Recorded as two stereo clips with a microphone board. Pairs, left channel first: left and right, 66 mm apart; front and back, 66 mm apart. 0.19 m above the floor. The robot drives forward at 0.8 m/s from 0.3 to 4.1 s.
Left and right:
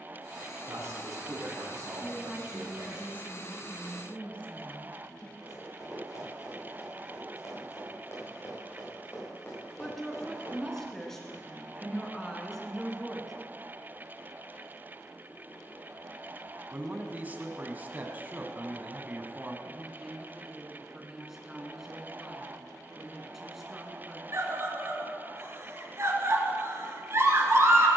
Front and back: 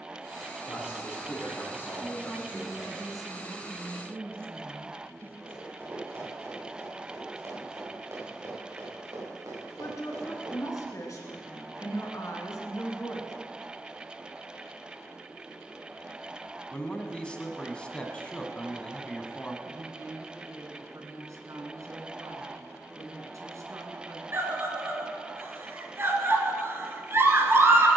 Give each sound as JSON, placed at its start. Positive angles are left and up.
{"t": 0.7, "sound": "a man speaking", "azimuth_deg": -50, "distance_m": 5.0}
{"t": 2.0, "sound": "a woman speaking", "azimuth_deg": 30, "distance_m": 1.5}
{"t": 5.5, "sound": "running footsteps", "azimuth_deg": 125, "distance_m": 6.0}
{"t": 9.8, "sound": "a woman speaking", "azimuth_deg": 5, "distance_m": 2.5}
{"t": 16.7, "sound": "a man speaking", "azimuth_deg": -60, "distance_m": 1.3}
{"t": 19.6, "sound": "a woman speaking", "azimuth_deg": -175, "distance_m": 2.0}
{"t": 24.3, "sound": "a scream", "azimuth_deg": -135, "distance_m": 2.5}